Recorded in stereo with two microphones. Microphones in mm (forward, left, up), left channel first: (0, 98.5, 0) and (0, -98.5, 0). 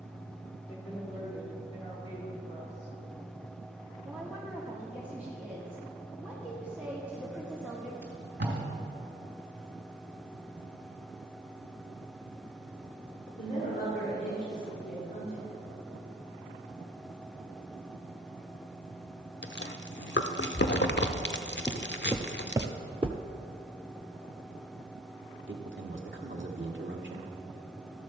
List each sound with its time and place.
0.7 s a woman speaking: 25° left (ahead or behind), 3 m; by 2.9 s 35° left (ahead or behind), 5.5 m
4.0 s a woman speaking: 5° right (ahead or behind), 1.2 m
8.0 s tape being pulled: 60° right (ahead or behind), 1.9 m
13.4 s a woman speaking: 45° left (ahead or behind), 2.5 m
19.4 s chewing: 65° left (ahead or behind), 0.5 m
21.7 s footsteps: 5° left (ahead or behind), 1.1 m; by 23.2 s 30° right (ahead or behind), 0.8 m
25.5 s a man speaking: 70° right (ahead or behind), 1.2 m